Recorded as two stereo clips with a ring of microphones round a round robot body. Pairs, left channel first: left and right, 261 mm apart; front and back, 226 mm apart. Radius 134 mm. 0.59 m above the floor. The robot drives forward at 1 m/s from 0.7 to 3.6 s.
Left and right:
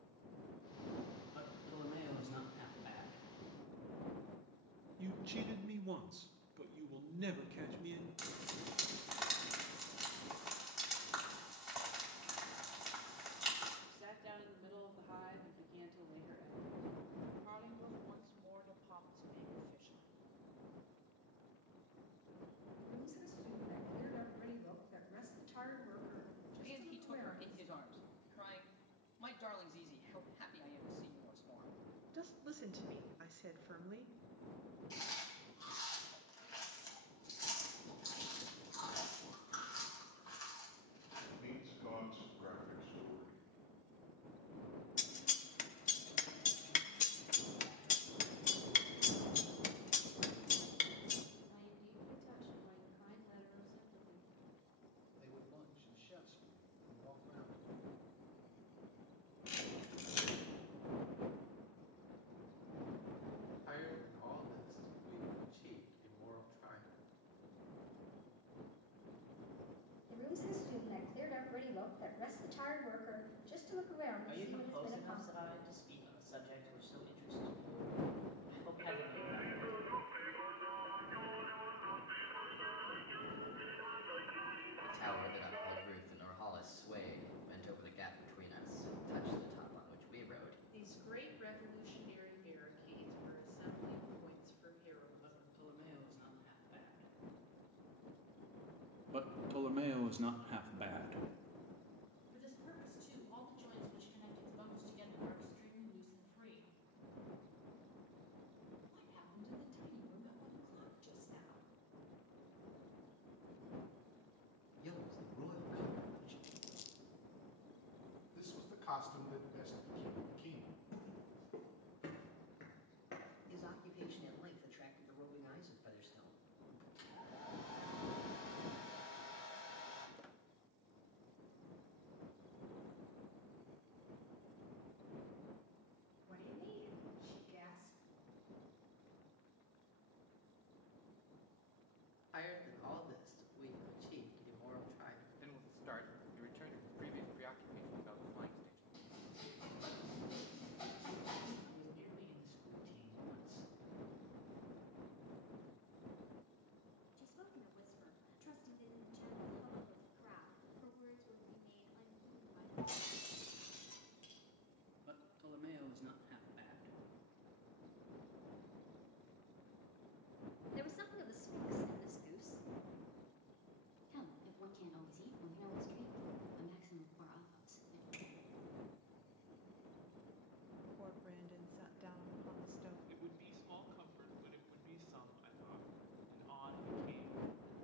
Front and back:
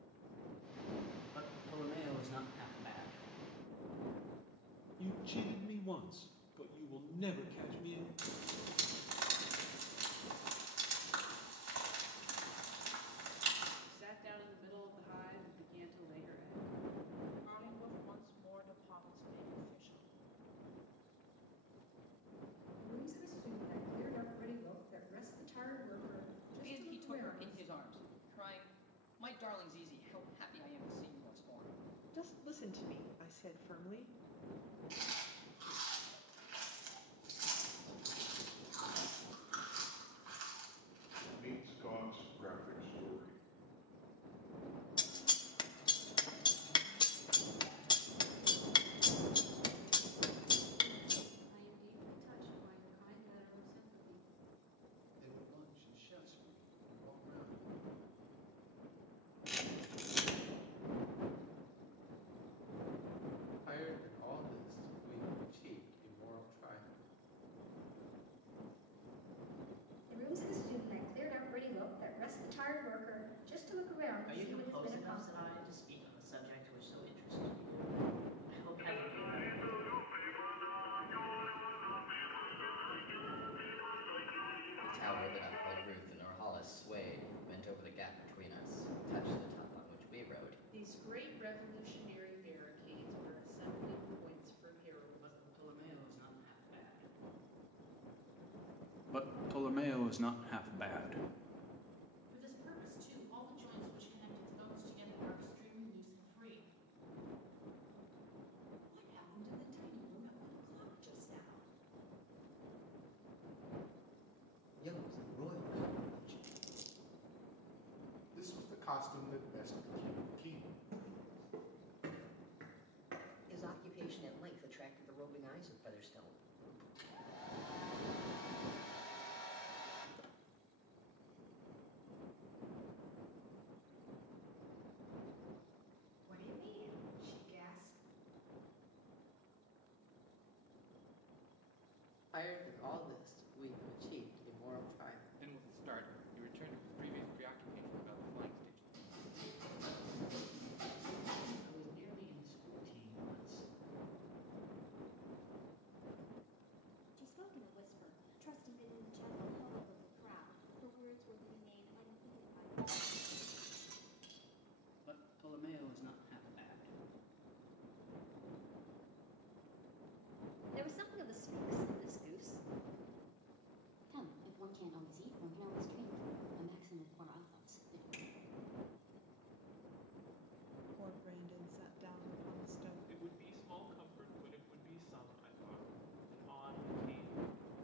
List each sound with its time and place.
1.3 s a man speaking: 80° left, 4.5 m; by 3.2 s 105° left, 4.5 m
5.0 s a man speaking: 60° right, 1.0 m
8.2 s frying: straight behind, 3 m
13.8 s a woman speaking: 155° right, 1.7 m
17.4 s a woman speaking: 35° right, 1.7 m
22.8 s a woman speaking: 50° left, 6.5 m
26.6 s a man speaking: 40° left, 1.3 m
32.1 s a woman speaking: 55° right, 0.9 m
34.9 s chewing: 165° left, 2.5 m
41.4 s a man speaking: 80° left, 7.5 m
45.0 s scissors: 55° left, 0.6 m
51.5 s a woman speaking: 155° left, 3.5 m
55.2 s a man speaking: 175° left, 2.5 m
59.5 s a camera shutter: 90° left, 1.6 m
63.7 s a man speaking: 50° left, 4.5 m
70.1 s a woman speaking: 165° left, 3 m
74.3 s a man speaking: 160° left, 4 m
78.8 s singing: 15° right, 2 m
84.8 s a man speaking: 50° left, 4 m
90.7 s a woman speaking: 130° left, 4 m
95.2 s a man speaking: 145° left, 4.5 m
99.1 s a man speaking: 90° right, 0.9 m
102.3 s a woman speaking: 155° left, 5.5 m
108.9 s a woman speaking: 125° left, 4.5 m
114.8 s a man speaking: 70° left, 4 m
116.4 s crumpling: 100° left, 0.6 m
118.3 s a man speaking: 75° left, 5 m
120.9 s footsteps: 135° left, 3.5 m; by 124.2 s 150° left, 5.5 m
123.5 s a man speaking: 90° left, 3.5 m
127.0 s a hair dryer: 70° left, 5.5 m
130.2 s a squeak: 5° left, 0.6 m
136.3 s a woman speaking: 140° left, 6 m
142.3 s a man speaking: 65° left, 2.0 m
145.4 s a man speaking: 160° left, 1.1 m
148.9 s sawing: 160° left, 6.5 m
151.6 s a man speaking: 45° left, 7 m
157.2 s a woman speaking: 55° left, 1.8 m
162.8 s breaking glass: 160° left, 1.5 m
165.0 s a man speaking: 50° right, 1.5 m
170.8 s a woman speaking: 130° left, 1.0 m
174.1 s a woman speaking: 115° left, 2.0 m
178.1 s tapping: 60° left, 7 m
181.0 s a woman speaking: 170° right, 0.8 m
183.1 s a woman speaking: 95° right, 1.4 m